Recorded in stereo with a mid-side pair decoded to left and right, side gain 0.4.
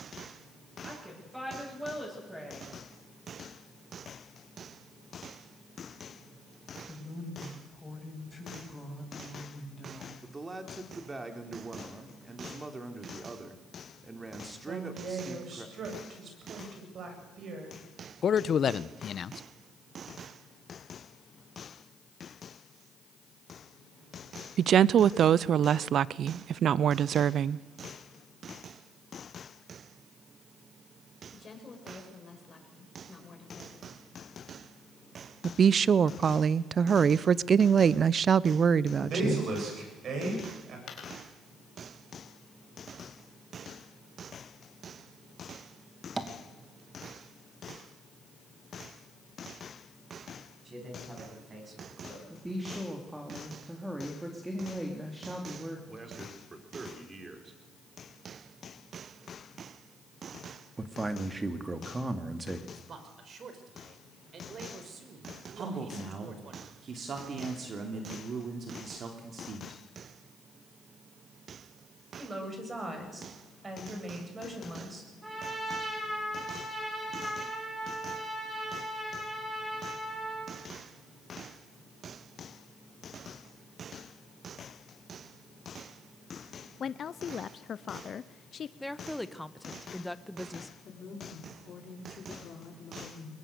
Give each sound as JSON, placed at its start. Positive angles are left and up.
{"t": 0.8, "sound": "a woman speaking", "azimuth_deg": -10, "distance_m": 9.5}
{"t": 6.9, "sound": "a woman speaking", "azimuth_deg": 20, "distance_m": 9.0}
{"t": 10.2, "sound": "a man speaking", "azimuth_deg": -25, "distance_m": 3.5}
{"t": 14.7, "sound": "a woman speaking", "azimuth_deg": -65, "distance_m": 7.5}
{"t": 18.2, "sound": "a man speaking", "azimuth_deg": 55, "distance_m": 0.8}
{"t": 24.6, "sound": "a woman speaking", "azimuth_deg": -65, "distance_m": 0.6}
{"t": 31.3, "sound": "a woman speaking", "azimuth_deg": 40, "distance_m": 7.5}
{"t": 35.4, "sound": "a woman speaking", "azimuth_deg": -50, "distance_m": 0.6}
{"t": 39.0, "sound": "a man speaking", "azimuth_deg": -65, "distance_m": 9.0}
{"t": 40.9, "sound": "a dropped coin", "azimuth_deg": 65, "distance_m": 4.0}
{"t": 46.2, "sound": "tapping", "azimuth_deg": -20, "distance_m": 2.5}
{"t": 50.6, "sound": "a man speaking", "azimuth_deg": -35, "distance_m": 9.5}
{"t": 52.3, "sound": "a woman speaking", "azimuth_deg": -10, "distance_m": 3.5}
{"t": 55.9, "sound": "a man speaking", "azimuth_deg": -30, "distance_m": 5.0}
{"t": 60.8, "sound": "a man speaking", "azimuth_deg": -25, "distance_m": 2.5}
{"t": 62.7, "sound": "a man speaking", "azimuth_deg": -55, "distance_m": 5.0}
{"t": 65.6, "sound": "a man speaking", "azimuth_deg": -55, "distance_m": 3.0}
{"t": 72.2, "sound": "a woman speaking", "azimuth_deg": -30, "distance_m": 7.5}
{"t": 75.2, "sound": "a trumpet", "azimuth_deg": -20, "distance_m": 8.5}
{"t": 86.8, "sound": "a woman speaking", "azimuth_deg": 55, "distance_m": 0.6}
{"t": 88.8, "sound": "a woman speaking", "azimuth_deg": 10, "distance_m": 1.2}
{"t": 90.8, "sound": "a woman speaking", "azimuth_deg": 60, "distance_m": 5.0}